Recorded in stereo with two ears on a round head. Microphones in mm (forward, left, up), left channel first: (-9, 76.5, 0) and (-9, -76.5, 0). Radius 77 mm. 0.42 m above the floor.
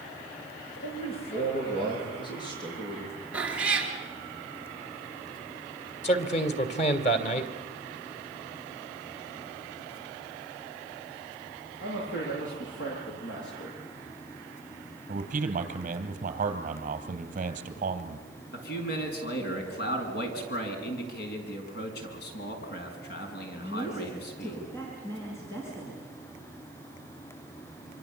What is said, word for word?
Certain things were planned that night. I'm afraid I must be frank with Master. I repeated my command with my heart in my mouth and advanced upon them. A few minutes later, a cloud of white spray indicated the approach of a small craft traveling at a high rate of speed.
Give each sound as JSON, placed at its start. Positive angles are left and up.
{"t": 0.8, "sound": "a man speaking", "side_deg": 40, "distance_m": 9.0}
{"t": 3.3, "sound": "a cat meowing", "side_deg": -10, "distance_m": 3.5}
{"t": 6.0, "sound": "a man speaking", "side_deg": 40, "distance_m": 2.0}
{"t": 11.8, "sound": "a man speaking", "side_deg": 75, "distance_m": 9.5}
{"t": 15.1, "sound": "a man speaking", "side_deg": -50, "distance_m": 3.0}
{"t": 18.5, "sound": "a man speaking", "side_deg": 65, "distance_m": 5.0}
{"t": 23.6, "sound": "a woman speaking", "side_deg": 15, "distance_m": 5.0}